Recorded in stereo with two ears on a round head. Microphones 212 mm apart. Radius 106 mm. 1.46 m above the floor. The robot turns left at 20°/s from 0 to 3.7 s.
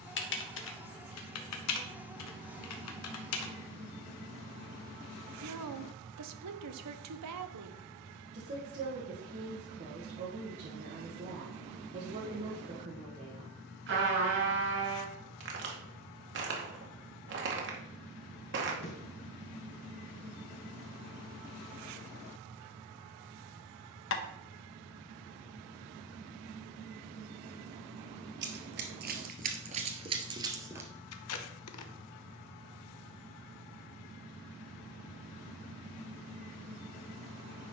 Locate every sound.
0.2 s typing on a keyboard: 50° left (ahead or behind), 1.4 m; by 3.5 s 60° left (ahead or behind), 1.4 m
5.4 s a woman speaking: 75° right (ahead or behind), 1.1 m
8.3 s a woman speaking: 35° right (ahead or behind), 1.8 m
13.9 s a trumpet: 55° right (ahead or behind), 5.5 m
15.4 s a crack: 55° right (ahead or behind), 2.5 m
18.8 s a snare drum: 50° left (ahead or behind), 2.5 m
24.1 s tapping: 55° left (ahead or behind), 1.0 m
28.4 s running footsteps: 50° right (ahead or behind), 2 m; by 30.9 s 10° right (ahead or behind), 1.8 m
31.1 s tape being pulled: 70° left (ahead or behind), 0.9 m